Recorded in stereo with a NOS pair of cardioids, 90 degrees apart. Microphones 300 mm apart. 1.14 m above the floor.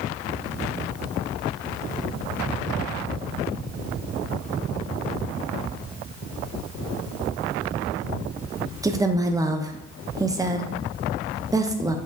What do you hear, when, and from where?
8.8 s a woman speaking: 10° right, 0.6 m